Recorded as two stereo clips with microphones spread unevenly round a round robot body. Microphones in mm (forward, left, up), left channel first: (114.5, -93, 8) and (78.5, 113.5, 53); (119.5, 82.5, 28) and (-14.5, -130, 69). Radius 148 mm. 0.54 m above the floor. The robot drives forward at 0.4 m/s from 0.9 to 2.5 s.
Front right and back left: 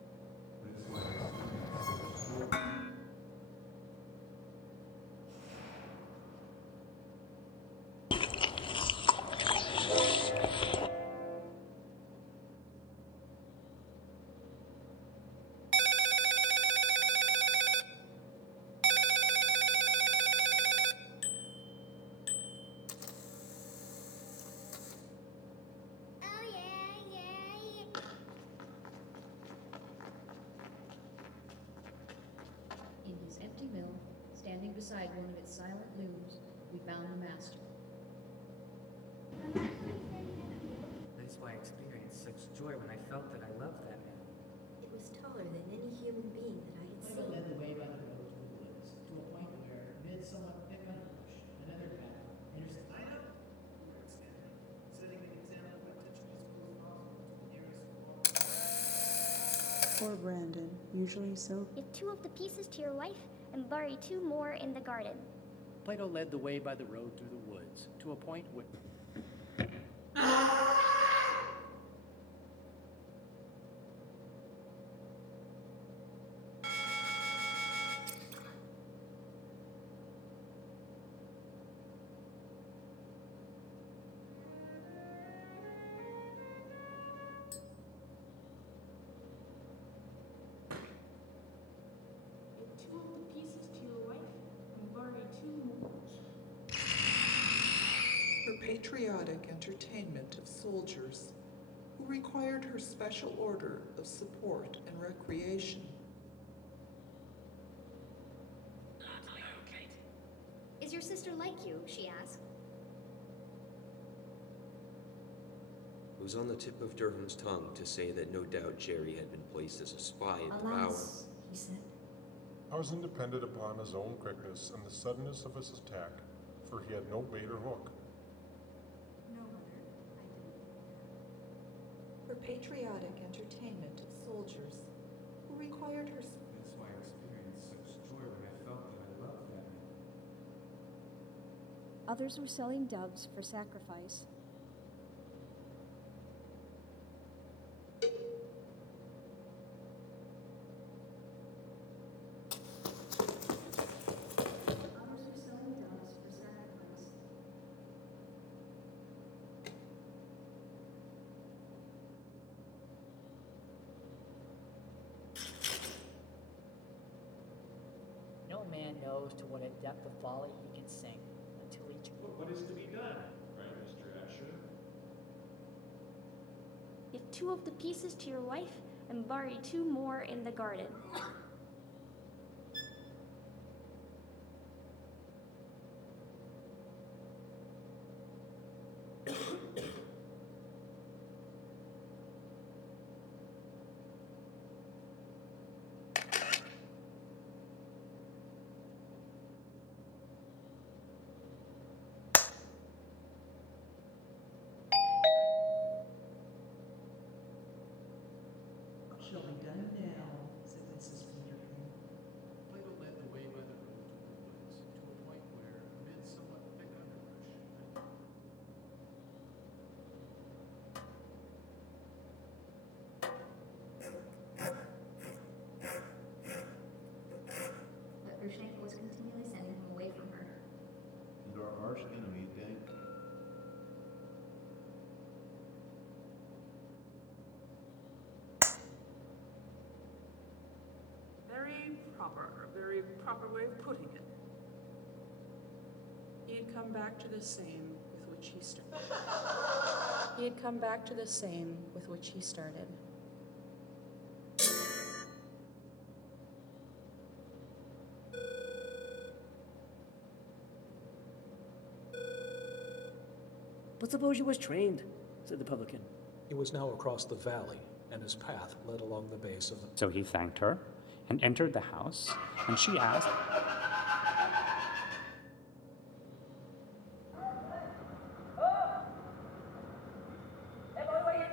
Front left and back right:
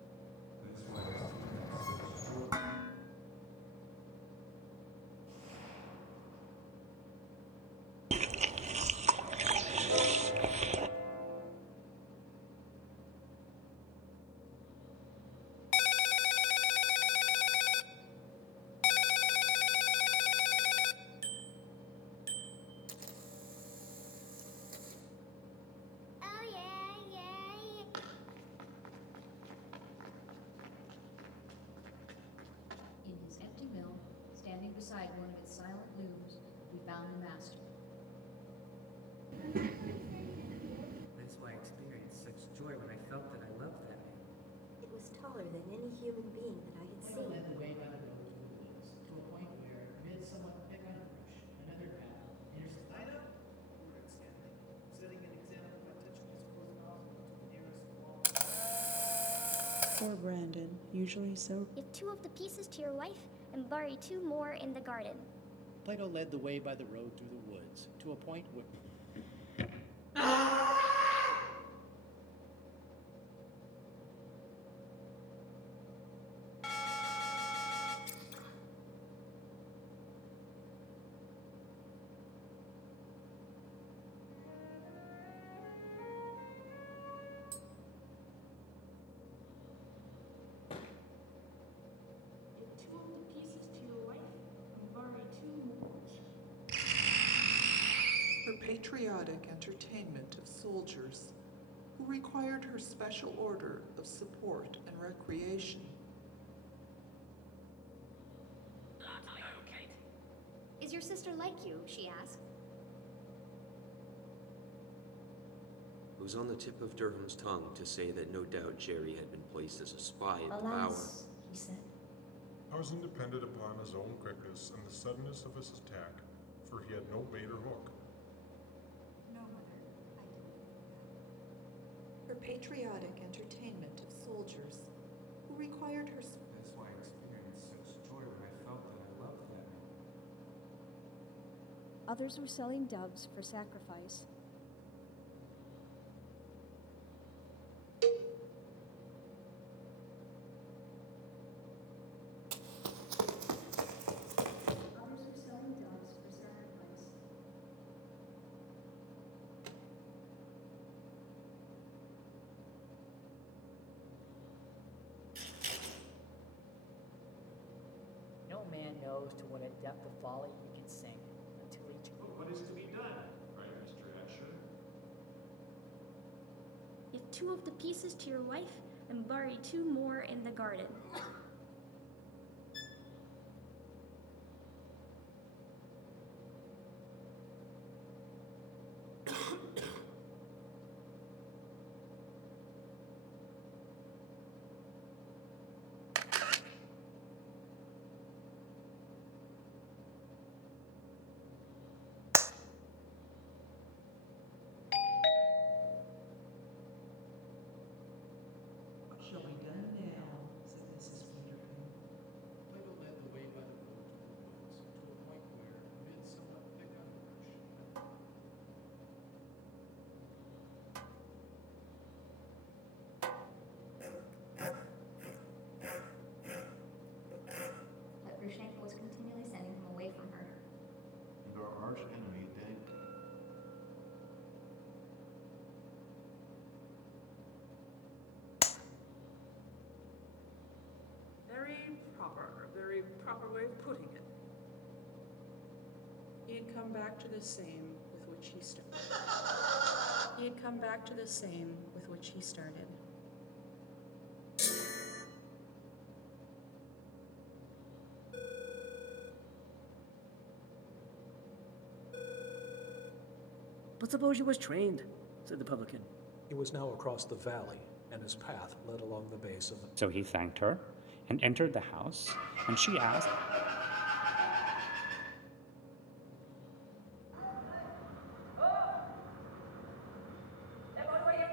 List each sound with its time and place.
0.6 s a man speaking: 175° right, 7 m
2.5 s dishes clattering: 45° right, 3.5 m
5.3 s a whoosh: 170° left, 9 m
8.1 s chewing: 60° right, 0.7 m
9.9 s a piano: 165° right, 9.5 m
15.7 s a ringtone: 60° left, 0.7 m
21.2 s a bicycle bell: 70° right, 3 m
22.9 s a camera shutter: 65° right, 4.5 m
26.2 s singing: 35° right, 2.5 m
27.9 s running footsteps: 125° right, 6 m; by 32.8 s 85° right, 8 m
33.0 s a woman speaking: 65° left, 2 m
39.3 s a child speaking: 145° right, 0.6 m
41.2 s a man speaking: 80° right, 7.5 m
44.8 s a woman speaking: 155° left, 2.0 m
47.0 s a man speaking: 130° right, 7 m
52.9 s a man speaking: 115° left, 10 m
58.2 s a camera shutter: 40° right, 1.6 m
60.0 s a woman speaking: 175° right, 0.7 m
61.8 s a woman speaking: 20° right, 1.4 m
65.8 s a man speaking: 85° right, 1.0 m
68.7 s a drawer: 5° right, 3 m
70.2 s a scream: 150° left, 9.5 m
76.6 s an alarm: 145° left, 3.5 m
78.1 s scissors: 110° left, 8 m
84.3 s a flute: 105° left, 3.5 m
87.5 s tapping: 110° right, 1.9 m
90.7 s a thud: 130° left, 2.5 m
92.6 s a woman speaking: 105° right, 4.5 m
95.8 s writing: 130° right, 5.5 m
98.5 s a woman speaking: 100° right, 2 m
105.3 s tapping: 95° right, 8 m
109.0 s whispering: 145° left, 1.1 m
110.8 s a woman speaking: 95° right, 1.8 m
116.2 s a man speaking: 90° right, 1.6 m
120.5 s a woman speaking: 140° left, 3 m
122.7 s a man speaking: 25° left, 3 m
129.3 s a woman speaking: 130° right, 4 m
132.3 s a woman speaking: 175° left, 1.8 m
136.5 s a man speaking: 140° right, 5 m
142.1 s a woman speaking: 30° left, 0.7 m
148.0 s a cowbell: 130° right, 1.2 m
152.5 s running footsteps: 115° right, 1.1 m; by 154.8 s 125° right, 3 m
154.9 s a woman speaking: 110° left, 7.5 m
159.6 s a microwave: 95° right, 1.2 m
165.3 s scissors: 65° right, 6 m
168.4 s a man speaking: 15° right, 3 m
172.2 s a man speaking: 145° right, 8 m
177.1 s a woman speaking: 150° right, 1.3 m
180.9 s a sneeze: 15° right, 4.5 m
182.7 s a violin: 40° left, 2.0 m
189.3 s a cough: 135° right, 1.9 m
196.2 s a camera shutter: 105° right, 0.9 m
202.3 s a clap: 35° right, 0.7 m
204.9 s a doorbell: 15° left, 4 m
209.1 s a woman speaking: 110° right, 5.5 m
212.7 s a man speaking: 120° left, 6 m
217.9 s a cupboard door: 120° right, 1.0 m
224.0 s sawing: 40° right, 4 m
228.2 s a woman speaking: 145° left, 5 m
231.4 s a man speaking: 135° right, 5 m
232.9 s a clink: 130° right, 6 m
238.6 s a clap: 10° left, 0.6 m
241.5 s a woman speaking: 100° left, 1.9 m
246.5 s a woman speaking: 105° left, 1.9 m
248.9 s laughter: 170° right, 1.9 m
250.4 s a woman speaking: 25° left, 2 m
254.6 s a chime: 5° left, 4.5 m
258.3 s a phone ringing: 15° right, 3 m
264.0 s a man speaking: 90° right, 0.9 m
266.5 s a man speaking: 15° right, 2 m
270.0 s a man speaking: 60° right, 0.7 m
272.3 s a squeak: 100° right, 9 m
277.3 s a shout: 165° right, 3 m